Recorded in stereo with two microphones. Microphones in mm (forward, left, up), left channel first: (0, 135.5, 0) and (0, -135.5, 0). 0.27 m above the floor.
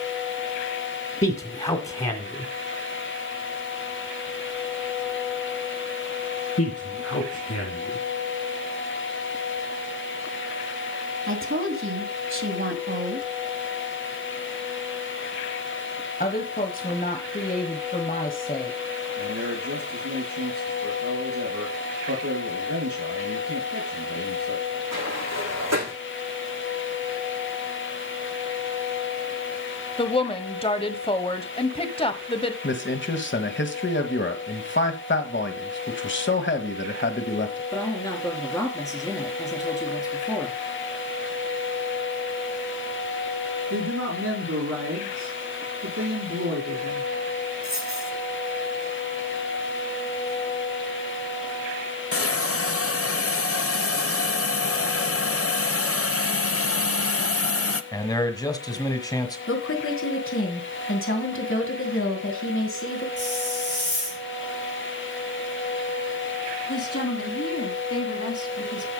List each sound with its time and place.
1.2 s a man speaking: 25° left (ahead or behind), 1.5 m
6.6 s a man speaking: 60° left (ahead or behind), 4 m
11.3 s a woman speaking: 45° right (ahead or behind), 2 m
16.2 s a woman speaking: 30° left (ahead or behind), 1.2 m
19.2 s a man speaking: 60° right (ahead or behind), 6.5 m
24.9 s a sliding door: 70° right (ahead or behind), 6 m
30.0 s a woman speaking: 20° left (ahead or behind), 1.1 m
32.6 s a man speaking: 45° left (ahead or behind), 1.3 m
37.7 s a woman speaking: 10° left (ahead or behind), 3.5 m
43.7 s a man speaking: 65° right (ahead or behind), 2.5 m
47.6 s a dropped coin: 85° right, 5.5 m
52.1 s a hiss: 55° left (ahead or behind), 0.7 m
57.9 s a man speaking: 15° left (ahead or behind), 1.5 m
59.5 s a woman speaking: 50° left (ahead or behind), 2.5 m
63.2 s a hiss: 60° right (ahead or behind), 4.5 m
66.7 s a woman speaking: 60° left (ahead or behind), 2.5 m